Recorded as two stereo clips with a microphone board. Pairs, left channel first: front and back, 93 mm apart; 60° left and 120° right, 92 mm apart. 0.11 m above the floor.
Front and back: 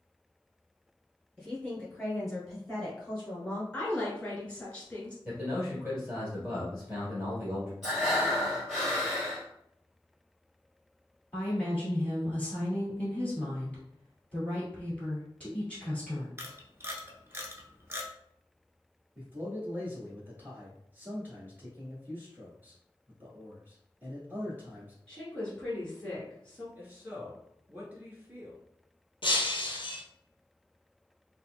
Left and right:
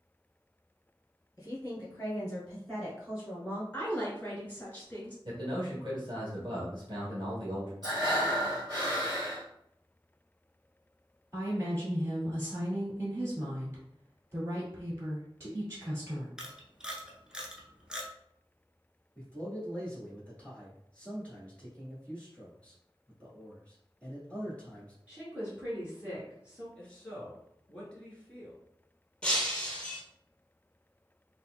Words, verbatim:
If you think the Kragans are pathetic cultural monk, I like writing such things. If the notion criticized above is found in all the old... I imagine him assigning in his mind the right paper to each customer. We floated lazily with the tide, sometimes taking a few strokes with the oars, and at other times... Shank was pretty sick, so... If so, what did he feel?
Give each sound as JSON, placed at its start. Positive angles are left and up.
{"t": 1.4, "sound": "a woman speaking", "azimuth_deg": 100, "distance_m": 2.0}
{"t": 3.7, "sound": "a woman speaking", "azimuth_deg": 45, "distance_m": 1.2}
{"t": 5.2, "sound": "a man speaking", "azimuth_deg": -100, "distance_m": 1.6}
{"t": 7.8, "sound": "breathing", "azimuth_deg": -90, "distance_m": 1.9}
{"t": 11.3, "sound": "a woman speaking", "azimuth_deg": -70, "distance_m": 2.0}
{"t": 16.4, "sound": "a camera shutter", "azimuth_deg": 170, "distance_m": 0.7}
{"t": 19.1, "sound": "a man speaking", "azimuth_deg": 125, "distance_m": 1.8}
{"t": 25.1, "sound": "a woman speaking", "azimuth_deg": -70, "distance_m": 1.4}
{"t": 26.8, "sound": "a man speaking", "azimuth_deg": 125, "distance_m": 1.4}
{"t": 29.2, "sound": "breaking glass", "azimuth_deg": -15, "distance_m": 0.7}